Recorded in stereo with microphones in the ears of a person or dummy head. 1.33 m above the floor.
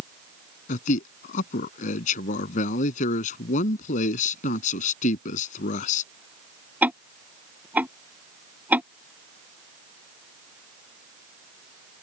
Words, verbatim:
At the upper edge of our valley there is one place not so steep as the rest.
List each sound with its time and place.
0.7 s a man speaking: 45° left (ahead or behind)
6.8 s ticking: 10° right (ahead or behind)